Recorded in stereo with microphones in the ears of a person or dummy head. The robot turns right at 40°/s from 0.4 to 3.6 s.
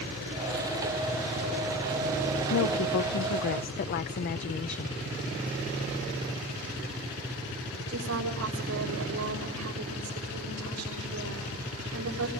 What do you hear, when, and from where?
2.5 s a woman speaking: 80° left, 0.9 m; by 5.0 s 125° left, 0.9 m
7.9 s a woman speaking: 85° right, 6 m